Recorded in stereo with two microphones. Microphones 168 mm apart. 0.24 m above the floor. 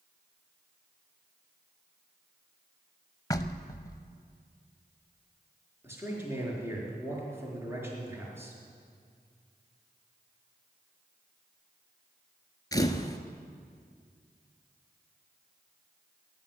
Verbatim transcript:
A strange man appeared, walking from the direction of the house.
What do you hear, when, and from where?
3.3 s knocking: 20° left (ahead or behind), 0.6 m
5.8 s a man speaking: 15° right (ahead or behind), 4.5 m
12.7 s a camera shutter: 20° left (ahead or behind), 0.9 m